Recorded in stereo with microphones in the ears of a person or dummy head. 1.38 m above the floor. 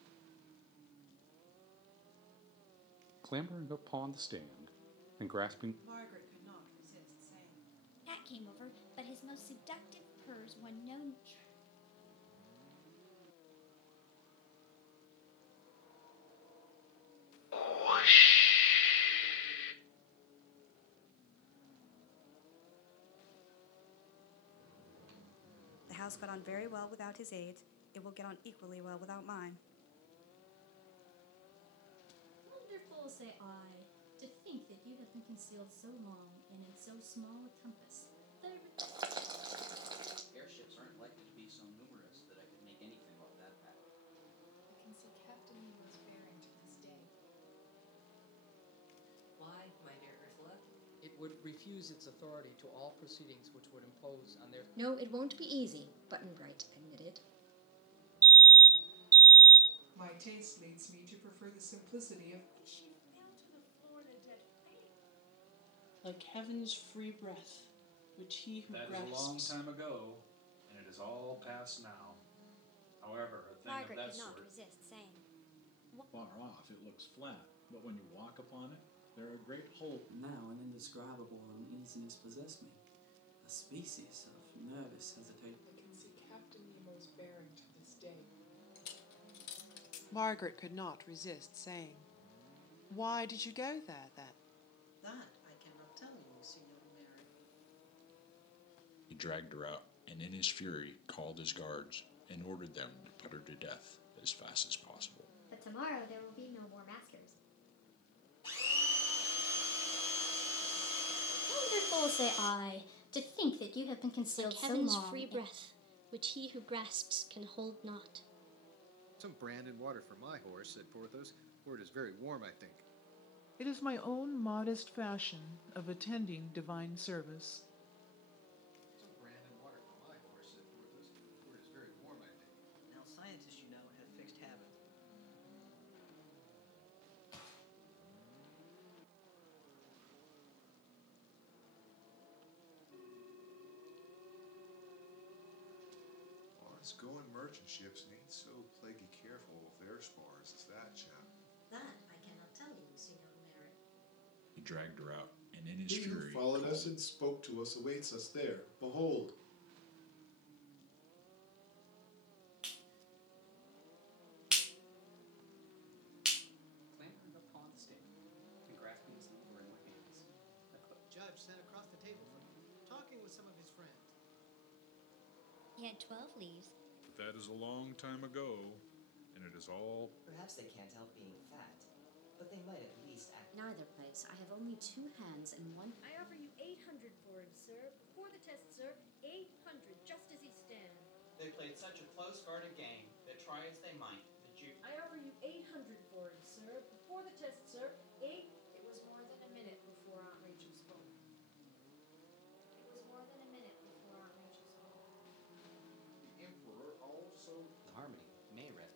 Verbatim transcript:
Clambering upon the stand, and grasping... Margaret could not resist saying. Pat came over, but his most seductive purrs won no... The house got on very well without his aid. It will get on equally well without mine. Wonderful, say I, to think that you have been concealed so long and in so small a compass. That airships aren't likely to be so numerous that I could make anything about that pattern. I can see Captain Nemo's bearing to this day. Why, my dear Ursula? It would refuse its authority to all proceedings which would impose on their... No, it won't be easy, Button-Bright admitted. My taste leads me to prefer the simplicity of... She fell to the floor in a dead faint. Like heaven's free breath, which he who that grasps... That is a long time ago, and it is all past now. However, a thing Margaret of that sort... Margaret could not resist saying... Far off, it looks flat, but when you walk upon it, there are great holes. Now an indescribable uneasiness possessed me. A species of nervous hesitation. I can see Captain Nemo's bearing to this day. Margaret could not resist saying, "Why did you go there, then?" That I cannot tell you, Signor Mary. He dragged her out, and in his fury called his guards and ordered them to put her to death as fast as possible. But tomorrow there will be no more maskers. Wonderful, say I, to think that you have been concealed like so long. Heaven's free breath, which he who grasps can hold not. Some brand and water for my horse, said Porthos, for it is very warm, I think. It is my own modest fashion of attending divine service. Some brand and water for my horse, said Porthos, for it is very warm, I think. Now scientists, you know, have fixed habits. Going merchant ships ain't so plaguey careful with their spars as that chap. That I cannot tell you, Signor Mary. He dragged her out, and in his he fury... He who followed us and spoke to us awaits us there. Behold. Clambering upon the stand, and grasping his lever in my hands. Judge sat across the table from me, talking with some of his friends. He had twelve leaves. But that is a long time ago, and it is all... Perhaps they can't help being fat, but they might at least act... Neither place. I have only two hands and one... I offer you eight hundred for him, sir. Before the test, sir, eight hundred, just as he stands. They played such a close-guarded game that try as they might, the Jew... I offer you eight hundred for him, sir. Before the test, sir, eight... It was more than a minute before Aunt Rachel spoke. It was more than a minute before Aunt Rachel spoke. The Emperor also... The harmony may rest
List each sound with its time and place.
3.2 s a man speaking: 15° right (ahead or behind), 0.6 m
5.8 s a woman speaking: 55° right (ahead or behind), 1.9 m
8.1 s a woman speaking: 30° left (ahead or behind), 1.6 m
11.2 s whispering: 15° left (ahead or behind), 2.5 m
17.5 s a whoosh: 75° left (ahead or behind), 1.1 m
24.5 s snoring: 60° right (ahead or behind), 2.5 m
25.9 s a woman speaking: 65° left (ahead or behind), 0.6 m
32.5 s a woman speaking: 65° right (ahead or behind), 1.3 m
38.8 s boiling: 20° right (ahead or behind), 0.8 m
40.3 s a man speaking: 15° left (ahead or behind), 3.5 m
44.7 s a woman speaking: 60° left (ahead or behind), 4 m
49.4 s a man speaking: 45° left (ahead or behind), 3.5 m
51.0 s a man speaking: 20° left (ahead or behind), 1.5 m
54.8 s a woman speaking: 25° right (ahead or behind), 1.5 m
58.2 s a fire alarm: 20° right (ahead or behind), 1.0 m
60.0 s a woman speaking: 65° right (ahead or behind), 3 m
62.5 s a woman speaking: 80° left, 3 m
66.0 s a woman speaking: 30° left (ahead or behind), 1.8 m
68.6 s a man speaking: 10° right (ahead or behind), 3.5 m
73.6 s a woman speaking: 5° left (ahead or behind), 1.1 m
76.1 s a man speaking: 15° left (ahead or behind), 1.7 m
80.1 s a man speaking: 65° right (ahead or behind), 2.5 m
85.7 s a woman speaking: 30° left (ahead or behind), 6 m
88.8 s a dropped coin: 55° left (ahead or behind), 1.7 m
90.1 s a woman speaking: 15° left (ahead or behind), 0.7 m
95.0 s a woman speaking: 85° left, 3 m
99.1 s a man speaking: 25° left (ahead or behind), 1.0 m
105.5 s a woman speaking: 80° left, 1.8 m
108.4 s a blender: 30° left (ahead or behind), 5.5 m
111.5 s a woman speaking: 25° left (ahead or behind), 1.5 m
114.4 s a woman speaking: 35° right (ahead or behind), 0.9 m
119.2 s a man speaking: 55° right (ahead or behind), 0.7 m
123.6 s a woman speaking: 15° left (ahead or behind), 0.6 m
129.0 s a man speaking: 5° left (ahead or behind), 4 m
132.9 s a man speaking: 80° left, 1.8 m
137.3 s a gunshot: 25° left (ahead or behind), 2.5 m
142.9 s a ringtone: 15° left (ahead or behind), 3 m
146.6 s a man speaking: 70° left (ahead or behind), 2 m
151.7 s a woman speaking: 70° left (ahead or behind), 4.5 m
154.6 s a man speaking: 80° right, 1.0 m
155.9 s a man speaking: 80° left, 3 m
162.6 s a clap: centre (ahead or behind), 2 m
166.9 s a man speaking: 50° right (ahead or behind), 2.5 m
171.1 s a man speaking: 80° right, 1.5 m
175.8 s a woman speaking: 50° right (ahead or behind), 0.9 m
177.1 s a man speaking: 65° left (ahead or behind), 0.7 m
180.3 s a man speaking: 35° left (ahead or behind), 4 m
183.5 s a woman speaking: 85° right, 1.4 m
186.0 s a woman speaking: 50° left (ahead or behind), 1.4 m
191.4 s a woman speaking: 30° left (ahead or behind), 6 m
194.8 s a woman speaking: 10° right (ahead or behind), 3 m
198.7 s a woman speaking: 65° left (ahead or behind), 4.5 m
202.8 s a woman speaking: 50° left (ahead or behind), 5.5 m
206.2 s a man speaking: 15° left (ahead or behind), 3 m
207.8 s a man speaking: 25° right (ahead or behind), 1.1 m